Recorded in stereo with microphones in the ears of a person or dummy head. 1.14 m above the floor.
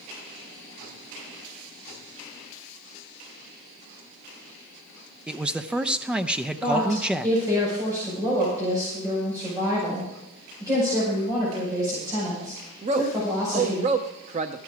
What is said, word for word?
It was the first time she had but called me Chet. If they are forced to blow up this for their own survival, against every one of their basic tenets, rope, philosophy. Oh, rope, cried the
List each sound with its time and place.
5.3 s a man speaking: 5° right (ahead or behind), 0.6 m
6.6 s a woman speaking: 20° right (ahead or behind), 5.5 m
12.8 s a man speaking: 35° right (ahead or behind), 0.6 m